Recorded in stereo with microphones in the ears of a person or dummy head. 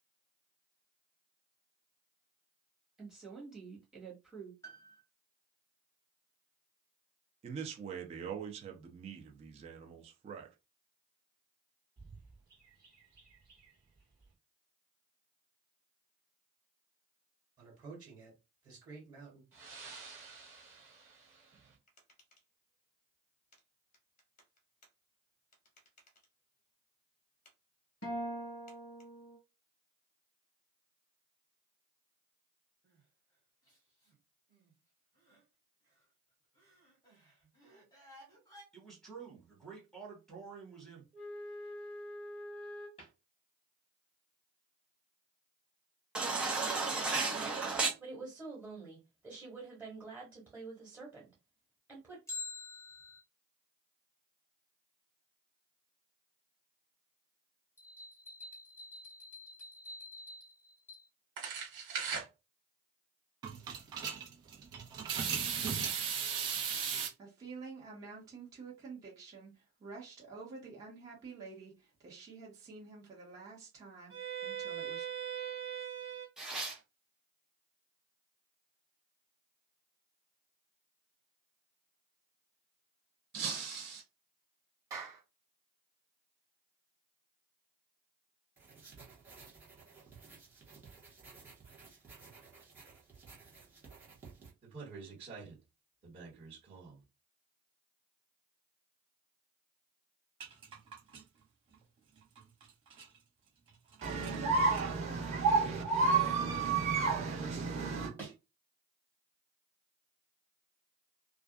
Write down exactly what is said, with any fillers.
And so indeed it had proved. In this way, they always have the meat of these animals fresh. On approaching it, this great mountain It was true. A great auditorium was in. But it was so lonely that she would have been glad to play with a serpent and put. A feeling amounting to a conviction rushed over the unhappy lady that she had seen him for the last time until it was. The putter is excited. The banker is calm.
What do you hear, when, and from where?
3.0 s a woman speaking: 5° right (ahead or behind), 1.3 m
4.6 s a piano: 15° left (ahead or behind), 0.7 m
7.4 s a man speaking: 30° right (ahead or behind), 0.6 m
12.0 s a bird: 25° right (ahead or behind), 1.6 m
17.6 s a man speaking: 20° right (ahead or behind), 1.7 m
19.5 s breathing: 15° right (ahead or behind), 0.8 m
21.9 s tapping: 45° left (ahead or behind), 1.0 m
28.0 s a guitar: 65° left (ahead or behind), 1.2 m
32.8 s crying: 15° left (ahead or behind), 1.2 m
38.7 s a man speaking: 5° left (ahead or behind), 1.3 m
41.1 s a flute: centre (ahead or behind), 0.8 m
43.0 s a cupboard door: 25° left (ahead or behind), 0.8 m
46.1 s a baby crying: 5° right (ahead or behind), 0.6 m
48.0 s a woman speaking: 5° right (ahead or behind), 1.0 m
52.3 s a bell: 15° left (ahead or behind), 0.5 m
57.8 s a bell: 10° left (ahead or behind), 1.1 m
61.4 s tearing paper: 70° right (ahead or behind), 1.7 m
63.4 s a rattle: 25° right (ahead or behind), 0.8 m
65.1 s frying: 35° right (ahead or behind), 0.6 m
67.2 s a woman speaking: 20° right (ahead or behind), 1.2 m
74.1 s a violin: 25° right (ahead or behind), 0.9 m
76.4 s tearing paper: centre (ahead or behind), 0.8 m
83.3 s breaking glass: 60° right (ahead or behind), 1.9 m
84.9 s a clap: 20° right (ahead or behind), 1.6 m
88.6 s writing: 15° right (ahead or behind), 1.0 m
94.6 s a man speaking: 30° right (ahead or behind), 1.5 m
100.4 s a rattle: 30° right (ahead or behind), 1.0 m
104.0 s a scream: 40° right (ahead or behind), 1.4 m
108.2 s a thud: 10° left (ahead or behind), 1.3 m